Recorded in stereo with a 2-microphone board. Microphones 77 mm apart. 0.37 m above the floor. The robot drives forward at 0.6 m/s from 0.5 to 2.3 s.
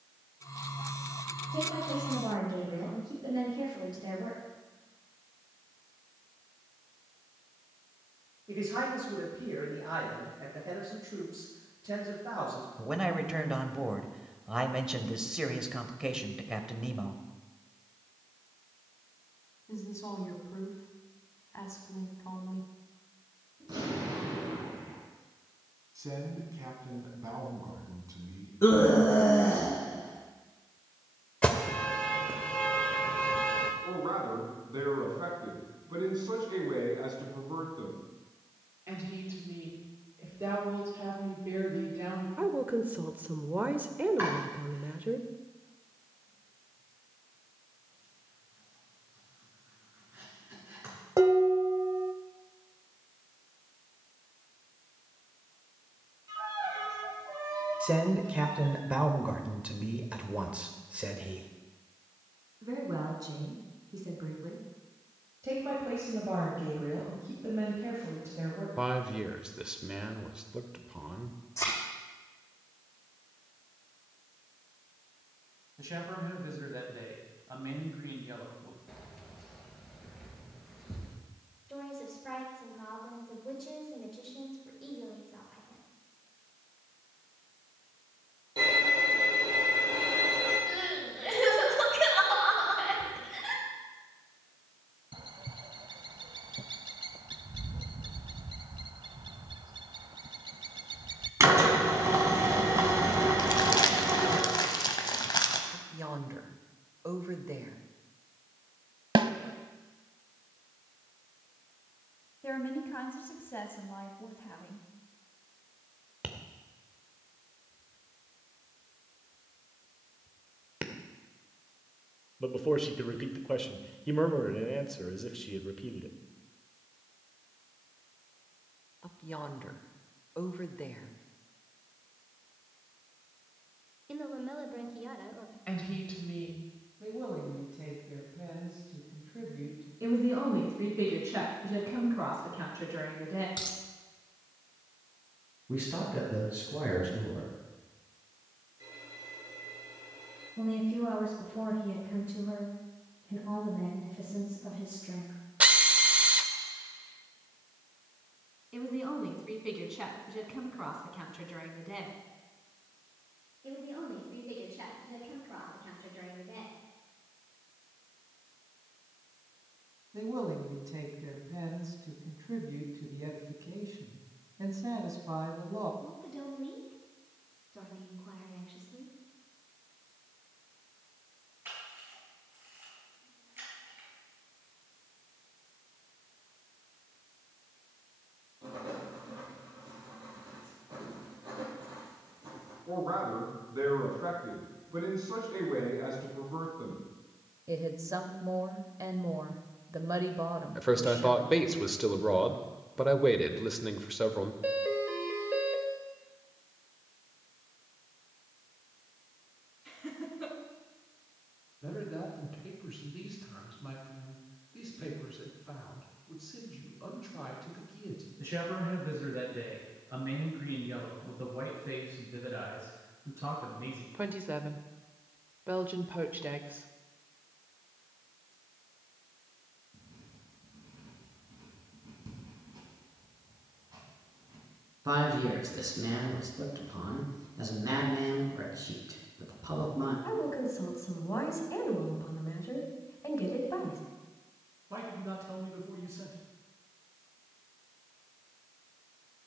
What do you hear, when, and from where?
1.5 s a woman speaking: 75° right (ahead or behind), 6.5 m; by 4.4 s 80° right, 6 m
8.5 s a man speaking: 50° right (ahead or behind), 6 m
12.8 s a man speaking: 10° right (ahead or behind), 1.3 m
19.7 s a woman speaking: 40° left (ahead or behind), 2.5 m
23.6 s an explosion: 65° right (ahead or behind), 5 m
25.9 s a man speaking: 50° right (ahead or behind), 3 m
28.6 s a scream: 35° left (ahead or behind), 3.5 m
31.4 s an alarm: 15° left (ahead or behind), 1.5 m
33.8 s a man speaking: 70° right (ahead or behind), 3 m
38.9 s a woman speaking: 35° right (ahead or behind), 7 m
42.4 s a woman speaking: 20° right (ahead or behind), 0.8 m
44.2 s chopping: 30° right (ahead or behind), 4.5 m
51.2 s dishes clattering: 45° right (ahead or behind), 1.1 m
56.3 s a violin: 55° right (ahead or behind), 2.5 m
57.8 s a man speaking: 15° right (ahead or behind), 1.4 m
62.6 s a woman speaking: 55° right (ahead or behind), 3 m
65.4 s a woman speaking: 40° right (ahead or behind), 2.5 m
68.8 s a man speaking: 10° right (ahead or behind), 0.8 m
71.6 s a thud: 40° left (ahead or behind), 4.5 m
75.8 s a man speaking: 45° right (ahead or behind), 2.5 m
78.9 s keys jangling: 5° left (ahead or behind), 4 m
81.7 s a woman speaking: centre (ahead or behind), 5.5 m
88.6 s a violin: 65° right (ahead or behind), 5.5 m
90.7 s crying: 5° right (ahead or behind), 7.5 m
95.1 s a bird: 75° right (ahead or behind), 0.5 m
101.4 s a drill: 40° right (ahead or behind), 2.5 m
103.4 s crumpling: 70° left (ahead or behind), 1.1 m
105.7 s a woman speaking: 40° right (ahead or behind), 1.1 m
109.2 s a snare drum: 85° right, 0.6 m
112.4 s a woman speaking: 30° left (ahead or behind), 1.8 m
116.2 s tapping: 20° right (ahead or behind), 1.1 m
122.4 s a man speaking: 5° left (ahead or behind), 1.0 m
129.0 s a woman speaking: 20° left (ahead or behind), 0.8 m
134.1 s a woman speaking: 10° right (ahead or behind), 1.1 m
135.7 s a woman speaking: 15° left (ahead or behind), 1.9 m
137.0 s a man speaking: 15° right (ahead or behind), 2.5 m
140.0 s a woman speaking: 40° right (ahead or behind), 5 m
143.6 s a dropped coin: 80° left, 1.3 m
145.7 s a man speaking: 20° right (ahead or behind), 3 m
148.8 s a violin: 55° right (ahead or behind), 5.5 m
150.6 s a woman speaking: 15° right (ahead or behind), 4.5 m
155.6 s a drill: 20° right (ahead or behind), 0.7 m
158.7 s a woman speaking: 5° right (ahead or behind), 2.5 m
163.6 s a woman speaking: 45° right (ahead or behind), 7.5 m
170.1 s a man speaking: 50° right (ahead or behind), 2 m
176.0 s a woman speaking: 5° right (ahead or behind), 4.5 m
181.7 s a camera shutter: 30° right (ahead or behind), 6.5 m
188.6 s writing: 70° right (ahead or behind), 5 m
192.9 s a man speaking: 60° right (ahead or behind), 3.5 m
197.7 s a woman speaking: 45° right (ahead or behind), 1.1 m
200.8 s a man speaking: centre (ahead or behind), 0.8 m
204.6 s a doorbell: 25° right (ahead or behind), 1.7 m
209.8 s laughter: 5° right (ahead or behind), 5 m
211.8 s a woman speaking: centre (ahead or behind), 4.5 m
218.4 s a man speaking: 40° right (ahead or behind), 6.5 m
224.1 s a woman speaking: 25° right (ahead or behind), 0.8 m
229.9 s writing: 65° right (ahead or behind), 3.5 m
235.1 s a man speaking: 50° right (ahead or behind), 3.5 m
240.2 s a woman speaking: 40° left (ahead or behind), 2.5 m
244.9 s a man speaking: 40° right (ahead or behind), 5 m